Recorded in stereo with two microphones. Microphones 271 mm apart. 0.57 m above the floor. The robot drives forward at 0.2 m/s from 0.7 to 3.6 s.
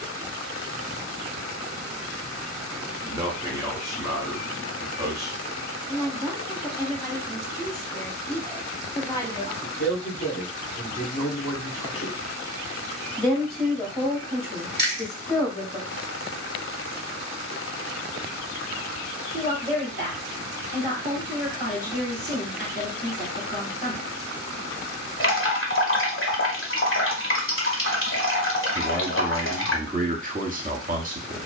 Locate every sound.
3.0 s a man speaking: 10° right (ahead or behind), 1.1 m
5.9 s a woman speaking: 10° left (ahead or behind), 0.9 m
9.6 s a man speaking: 60° left (ahead or behind), 1.6 m
13.2 s a woman speaking: centre (ahead or behind), 0.7 m
14.8 s chewing: 20° left (ahead or behind), 2 m
19.3 s a woman speaking: 35° right (ahead or behind), 1.6 m
25.2 s dripping: 45° left (ahead or behind), 0.7 m
28.8 s a man speaking: 30° right (ahead or behind), 0.7 m